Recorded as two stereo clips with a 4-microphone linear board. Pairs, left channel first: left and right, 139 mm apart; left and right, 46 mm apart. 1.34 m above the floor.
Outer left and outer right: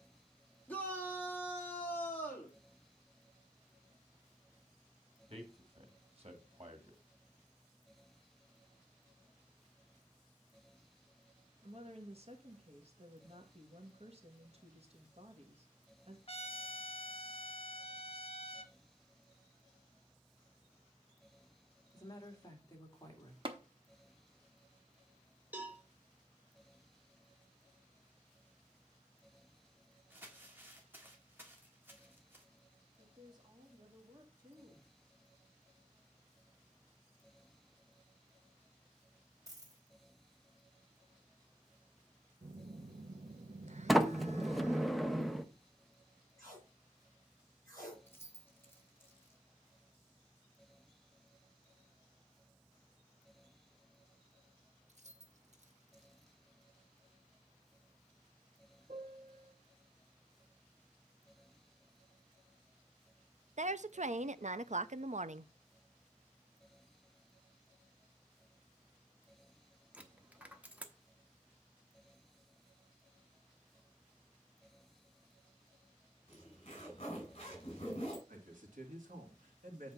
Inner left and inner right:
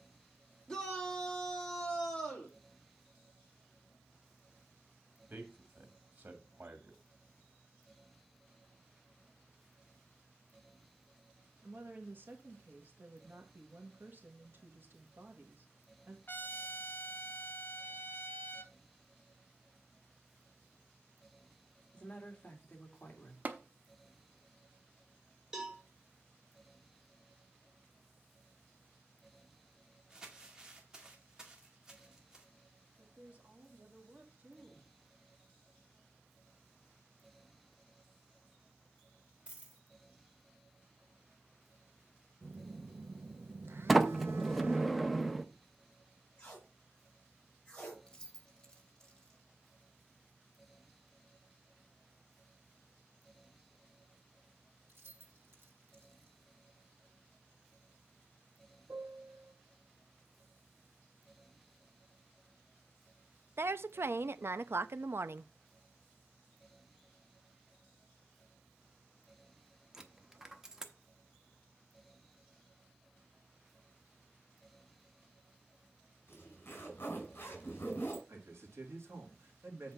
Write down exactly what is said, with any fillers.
Gol! Faked it, said fired it. Whether in the second case there would not be one person in two distinct bodies. And as a matter of fact, they were quite right. But there's all the other work too. There's a train at nine o'clock in the morning. I visited his home and met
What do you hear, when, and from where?
0.7 s a shout: 15° left (ahead or behind), 3.5 m
5.3 s a man speaking: 45° right (ahead or behind), 1.9 m
11.6 s a woman speaking: 45° right (ahead or behind), 1.7 m
16.3 s a trumpet: 45° left (ahead or behind), 0.7 m
21.9 s a woman speaking: 30° left (ahead or behind), 2.5 m
23.4 s tapping: 40° right (ahead or behind), 1.0 m
25.5 s a cowbell: 10° right (ahead or behind), 3.5 m
30.1 s crumpling: 15° right (ahead or behind), 2 m
33.0 s a woman speaking: 30° right (ahead or behind), 3 m
39.5 s a dropped coin: 25° right (ahead or behind), 3.5 m
42.4 s a phone buzzing: 55° right (ahead or behind), 0.7 m
43.9 s a sliding door: centre (ahead or behind), 0.6 m
46.4 s tape being pulled: 25° left (ahead or behind), 5 m
48.1 s keys jangling: 15° left (ahead or behind), 1.5 m
54.9 s keys jangling: 55° right (ahead or behind), 1.4 m
58.9 s a piano: 65° right (ahead or behind), 1.2 m
63.6 s a woman speaking: 60° right (ahead or behind), 0.5 m
69.9 s a dropped coin: 10° right (ahead or behind), 1.0 m
76.3 s a zipper: 45° left (ahead or behind), 4 m
78.3 s a man speaking: 65° right (ahead or behind), 3 m